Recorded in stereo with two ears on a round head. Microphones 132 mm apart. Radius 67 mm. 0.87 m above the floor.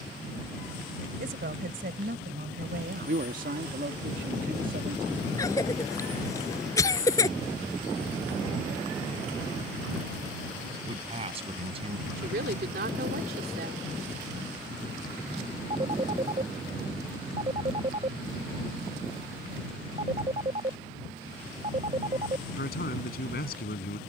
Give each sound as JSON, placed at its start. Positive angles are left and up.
{"t": 1.2, "sound": "a woman speaking", "side_deg": -65}
{"t": 3.0, "sound": "a man speaking", "side_deg": -65}
{"t": 5.4, "sound": "a cough", "side_deg": 20}
{"t": 10.8, "sound": "a man speaking", "side_deg": -40}
{"t": 12.2, "sound": "a woman speaking", "side_deg": -70}
{"t": 15.7, "sound": "a phone ringing", "side_deg": -35}
{"t": 22.6, "sound": "a man speaking", "side_deg": 75}